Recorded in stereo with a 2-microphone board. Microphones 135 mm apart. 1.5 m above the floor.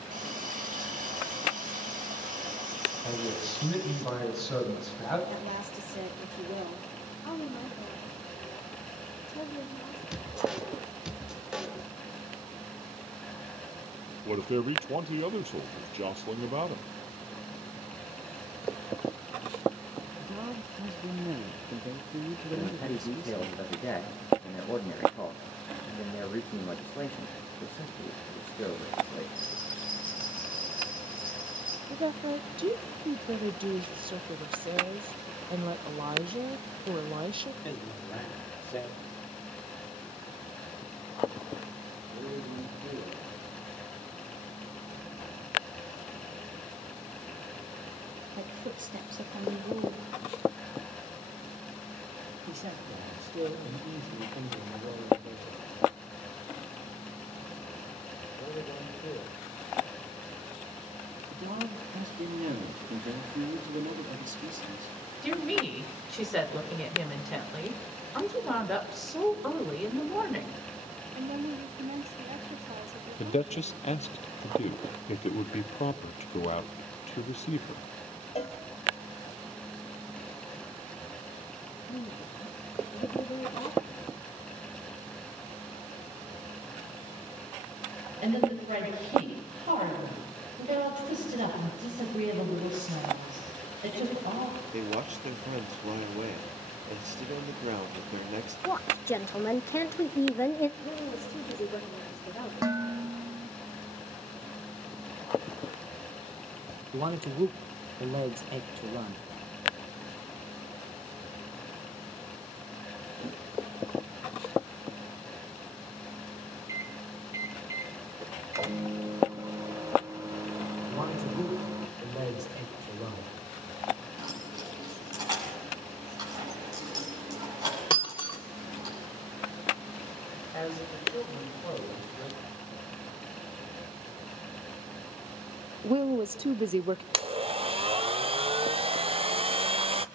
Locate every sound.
0.1 s a running tap: 85° right, 6.5 m
3.0 s a man speaking: centre (ahead or behind), 9 m
5.3 s a woman speaking: 65° right (ahead or behind), 3.5 m
7.2 s a woman speaking: 30° left (ahead or behind), 5 m
10.1 s a man speaking: 5° right (ahead or behind), 0.6 m
14.2 s a man speaking: 45° right (ahead or behind), 0.7 m
20.2 s a man speaking: 30° right (ahead or behind), 0.9 m
22.5 s a man speaking: 15° left (ahead or behind), 2.5 m
29.4 s a bell: 40° right (ahead or behind), 6 m
31.9 s a woman speaking: 40° right (ahead or behind), 0.8 m
37.6 s a man speaking: 15° left (ahead or behind), 5 m
42.1 s a man speaking: 70° right (ahead or behind), 4.5 m
48.4 s a woman speaking: 80° right, 2 m
52.5 s a man speaking: 70° right (ahead or behind), 3.5 m
58.4 s a man speaking: 30° left (ahead or behind), 5 m
61.3 s a man speaking: 75° right (ahead or behind), 3.5 m
65.2 s a woman speaking: centre (ahead or behind), 5 m
71.2 s a woman speaking: 55° right (ahead or behind), 0.9 m
73.2 s a man speaking: 55° left (ahead or behind), 1.2 m
78.3 s a cowbell: 50° left (ahead or behind), 1.6 m
81.9 s a woman speaking: 50° left (ahead or behind), 4 m
88.2 s a woman speaking: 65° right (ahead or behind), 9.5 m
94.7 s a man speaking: 65° right (ahead or behind), 1.4 m
98.7 s a woman speaking: 20° left (ahead or behind), 0.7 m
100.8 s a woman speaking: 25° left (ahead or behind), 4 m
102.6 s dishes clattering: 25° right (ahead or behind), 0.5 m
106.9 s a man speaking: 45° right (ahead or behind), 1.0 m
113.2 s a thud: 50° right (ahead or behind), 6.5 m
116.7 s a microwave: 25° right (ahead or behind), 1.0 m
120.9 s a man speaking: 30° right (ahead or behind), 7.5 m
124.2 s keys jangling: 30° right (ahead or behind), 9 m
127.9 s breaking glass: 35° left (ahead or behind), 2.5 m
130.5 s a man speaking: 20° left (ahead or behind), 9.5 m
135.8 s a woman speaking: 45° right (ahead or behind), 0.6 m
137.1 s a blender: 45° right (ahead or behind), 0.7 m